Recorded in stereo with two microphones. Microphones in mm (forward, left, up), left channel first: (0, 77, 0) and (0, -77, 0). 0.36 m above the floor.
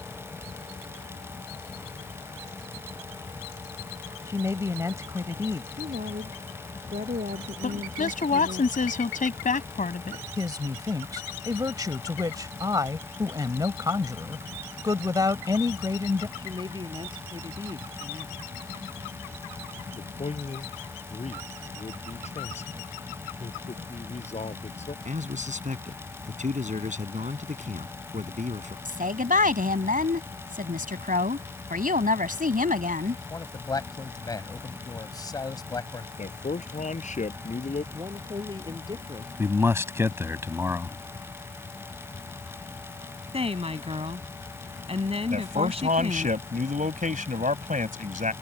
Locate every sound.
4.2 s a woman speaking: 20° right (ahead or behind)
5.8 s a woman speaking: 70° right (ahead or behind)
7.6 s a woman speaking: 65° left (ahead or behind)
10.4 s a woman speaking: 25° right (ahead or behind)
16.4 s a woman speaking: 30° right (ahead or behind)
19.9 s a man speaking: 45° left (ahead or behind)
25.1 s a man speaking: 55° right (ahead or behind)
28.9 s a woman speaking: 65° right (ahead or behind)
33.3 s a man speaking: 25° left (ahead or behind)
36.2 s a man speaking: 55° left (ahead or behind)
37.9 s a man speaking: 30° right (ahead or behind)
39.4 s a man speaking: 15° right (ahead or behind)
43.3 s a woman speaking: 40° right (ahead or behind)
45.3 s a man speaking: 60° right (ahead or behind)